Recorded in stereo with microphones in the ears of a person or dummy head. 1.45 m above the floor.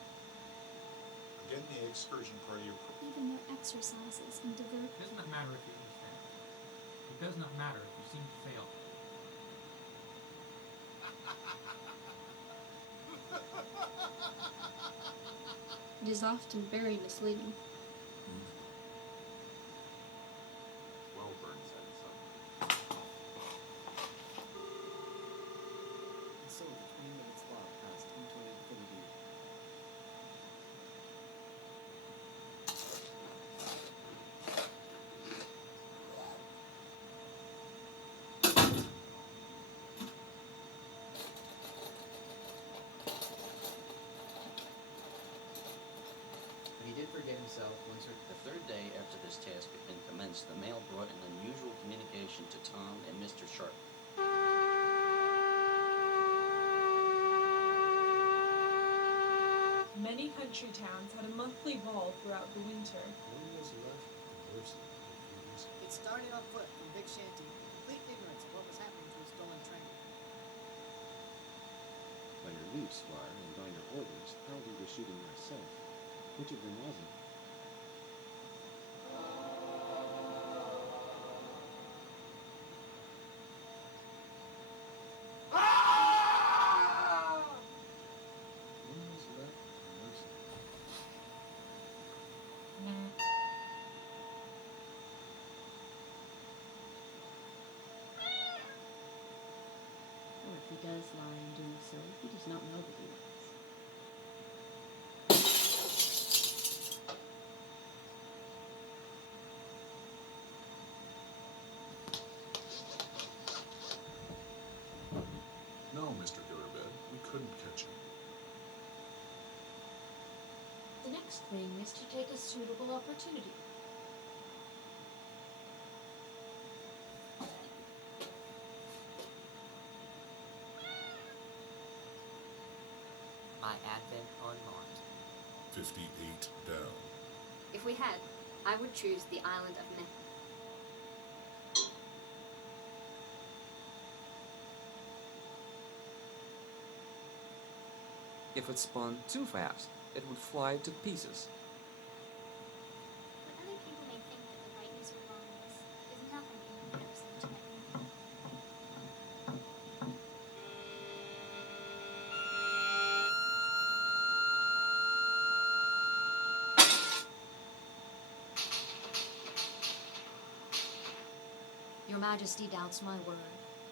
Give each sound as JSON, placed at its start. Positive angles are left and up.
{"t": 1.4, "sound": "a man speaking", "side_deg": 75, "distance_m": 1.9}
{"t": 3.0, "sound": "a woman speaking", "side_deg": -65, "distance_m": 0.7}
{"t": 5.0, "sound": "a man speaking", "side_deg": 70, "distance_m": 3.0}
{"t": 11.0, "sound": "laughter", "side_deg": 20, "distance_m": 1.5}
{"t": 16.0, "sound": "a woman speaking", "side_deg": -70, "distance_m": 0.6}
{"t": 18.2, "sound": "breathing", "side_deg": -50, "distance_m": 1.4}
{"t": 21.1, "sound": "a man speaking", "side_deg": 5, "distance_m": 1.8}
{"t": 22.6, "sound": "scissors", "side_deg": 35, "distance_m": 0.5}
{"t": 24.5, "sound": "a ringtone", "side_deg": 55, "distance_m": 2.5}
{"t": 26.4, "sound": "a man speaking", "side_deg": -35, "distance_m": 1.1}
{"t": 32.7, "sound": "chewing", "side_deg": 75, "distance_m": 1.0}
{"t": 35.8, "sound": "a zipper", "side_deg": 85, "distance_m": 2.0}
{"t": 38.4, "sound": "a door slam", "side_deg": 35, "distance_m": 1.4}
{"t": 41.1, "sound": "a drawer", "side_deg": 20, "distance_m": 0.9}
{"t": 46.8, "sound": "a man speaking", "side_deg": 50, "distance_m": 2.5}
{"t": 48.3, "sound": "a man speaking", "side_deg": -5, "distance_m": 1.0}
{"t": 54.2, "sound": "a trumpet", "side_deg": 40, "distance_m": 0.6}
{"t": 59.9, "sound": "a woman speaking", "side_deg": 30, "distance_m": 1.8}
{"t": 63.3, "sound": "a man speaking", "side_deg": -50, "distance_m": 1.4}
{"t": 65.8, "sound": "a man speaking", "side_deg": -55, "distance_m": 0.9}
{"t": 72.4, "sound": "a man speaking", "side_deg": 5, "distance_m": 0.6}
{"t": 78.9, "sound": "singing", "side_deg": 25, "distance_m": 1.4}
{"t": 85.5, "sound": "a scream", "side_deg": 45, "distance_m": 1.6}
{"t": 88.8, "sound": "a man speaking", "side_deg": 20, "distance_m": 3.5}
{"t": 90.5, "sound": "a phone buzzing", "side_deg": -15, "distance_m": 1.9}
{"t": 93.2, "sound": "a piano", "side_deg": 65, "distance_m": 1.4}
{"t": 98.2, "sound": "a cat meowing", "side_deg": 45, "distance_m": 1.9}
{"t": 100.4, "sound": "a woman speaking", "side_deg": 30, "distance_m": 0.7}
{"t": 105.3, "sound": "breaking glass", "side_deg": 30, "distance_m": 0.7}
{"t": 107.1, "sound": "a microwave", "side_deg": 15, "distance_m": 1.8}
{"t": 111.9, "sound": "a zipper", "side_deg": 70, "distance_m": 0.8}
{"t": 114.1, "sound": "breathing", "side_deg": 70, "distance_m": 3.0}
{"t": 115.9, "sound": "a man speaking", "side_deg": -35, "distance_m": 1.4}
{"t": 121.0, "sound": "a woman speaking", "side_deg": 25, "distance_m": 1.7}
{"t": 127.1, "sound": "footsteps", "side_deg": 20, "distance_m": 2.5}
{"t": 130.8, "sound": "a cat meowing", "side_deg": -60, "distance_m": 1.5}
{"t": 133.6, "sound": "a man speaking", "side_deg": -80, "distance_m": 1.0}
{"t": 135.7, "sound": "a man speaking", "side_deg": -55, "distance_m": 1.5}
{"t": 137.7, "sound": "a woman speaking", "side_deg": -55, "distance_m": 1.3}
{"t": 141.8, "sound": "a cowbell", "side_deg": 30, "distance_m": 4.0}
{"t": 148.6, "sound": "a man speaking", "side_deg": -20, "distance_m": 0.5}
{"t": 153.5, "sound": "a woman speaking", "side_deg": 0, "distance_m": 1.8}
{"t": 156.8, "sound": "tapping", "side_deg": 60, "distance_m": 1.0}
{"t": 160.6, "sound": "a violin", "side_deg": 35, "distance_m": 3.5}
{"t": 162.3, "sound": "a violin", "side_deg": 65, "distance_m": 1.6}
{"t": 166.8, "sound": "breaking glass", "side_deg": -5, "distance_m": 1.5}
{"t": 168.6, "sound": "a gunshot", "side_deg": 40, "distance_m": 2.5}
{"t": 172.1, "sound": "a woman speaking", "side_deg": 75, "distance_m": 0.8}